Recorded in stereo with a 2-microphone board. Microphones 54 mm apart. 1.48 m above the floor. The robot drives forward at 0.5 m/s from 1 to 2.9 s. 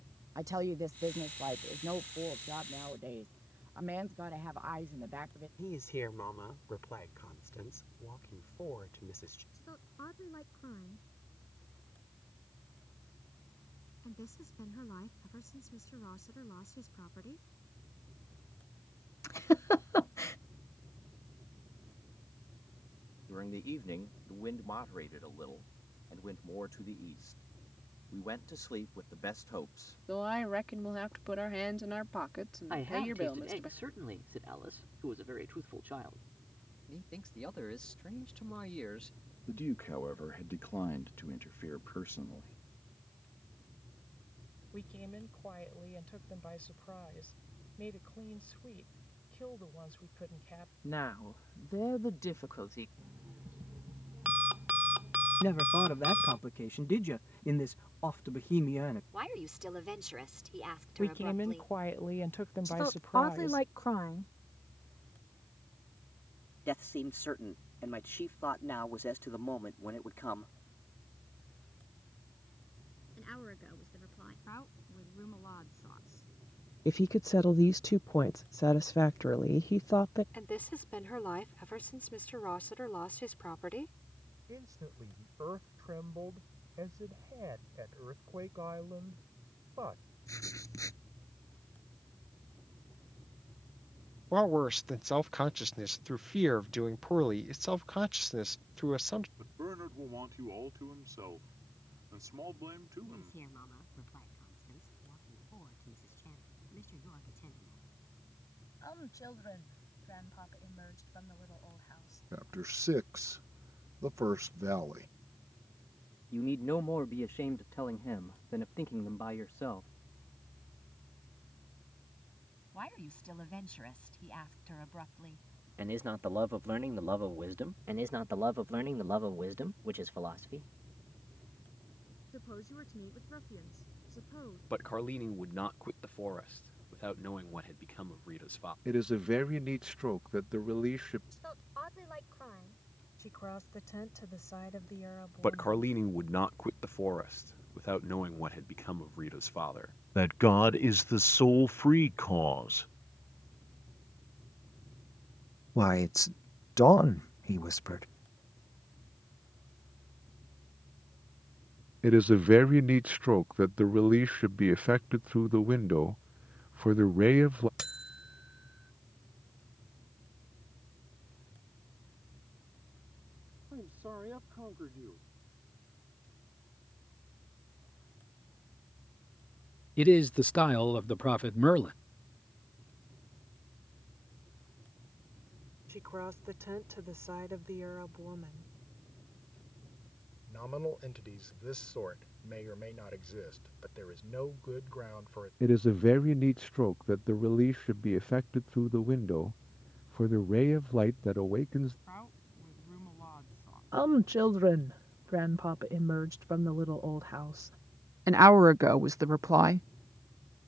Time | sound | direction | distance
0.3 | a woman speaking | 75° right (ahead or behind) | ?
5.6 | a woman speaking | 50° left (ahead or behind) | ?
9.5 | a woman speaking | 85° left | ?
14.0 | a woman speaking | 65° left (ahead or behind) | ?
19.2 | a giggle | 60° left (ahead or behind) | ?
23.3 | a man speaking | 85° left | ?
30.1 | a woman speaking | 5° left (ahead or behind) | ?
32.7 | a man speaking | 30° right (ahead or behind) | ?
36.9 | a man speaking | 15° left (ahead or behind) | ?
39.5 | a man speaking | 45° left (ahead or behind) | ?
44.7 | a woman speaking | 25° left (ahead or behind) | ?
50.8 | a woman speaking | 60° left (ahead or behind) | ?
53.0 | an alarm clock | 30° right (ahead or behind) | ?
55.4 | a man speaking | 45° left (ahead or behind) | ?
59.1 | a woman speaking | 10° right (ahead or behind) | ?
61.0 | a woman speaking | 40° left (ahead or behind) | ?
62.6 | a woman speaking | 85° left | ?
66.7 | a man speaking | 45° left (ahead or behind) | ?
73.2 | a woman speaking | 15° left (ahead or behind) | ?
74.5 | a woman speaking | 60° left (ahead or behind) | ?
76.8 | a woman speaking | 80° left | ?
80.3 | a woman speaking | 30° left (ahead or behind) | ?
84.5 | a man speaking | 85° right | ?
90.3 | writing | 70° left (ahead or behind) | ?
94.3 | a man speaking | 5° right (ahead or behind) | ?
99.4 | a man speaking | 85° right | ?
103.0 | a woman speaking | 45° left (ahead or behind) | ?
108.8 | a woman speaking | 85° left | ?
112.3 | a man speaking | 60° right (ahead or behind) | ?
116.3 | a man speaking | 55° left (ahead or behind) | ?
122.7 | a woman speaking | 20° left (ahead or behind) | ?
125.8 | a man speaking | 45° right (ahead or behind) | ?
127.9 | a man speaking | 50° right (ahead or behind) | ?
132.3 | a woman speaking | 90° left | ?
134.7 | a man speaking | 30° left (ahead or behind) | ?
138.8 | a man speaking | 15° right (ahead or behind) | ?
141.3 | a woman speaking | 5° left (ahead or behind) | ?
143.2 | a woman speaking | 60° left (ahead or behind) | ?
145.4 | a man speaking | 45° left (ahead or behind) | ?
150.2 | a man speaking | 45° left (ahead or behind) | ?
155.8 | a man speaking | 70° left (ahead or behind) | ?
162.0 | a man speaking | 25° right (ahead or behind) | ?
167.8 | a buzzer | 10° right (ahead or behind) | ?
173.7 | a man speaking | 30° right (ahead or behind) | ?
180.0 | a man speaking | 25° left (ahead or behind) | ?
185.9 | a woman speaking | 50° right (ahead or behind) | ?
190.5 | a man speaking | 20° left (ahead or behind) | ?
195.6 | a man speaking | 15° left (ahead or behind) | ?
202.1 | a woman speaking | 35° left (ahead or behind) | ?
203.9 | a woman speaking | 70° right (ahead or behind) | ?
208.3 | a woman speaking | 75° right (ahead or behind) | ?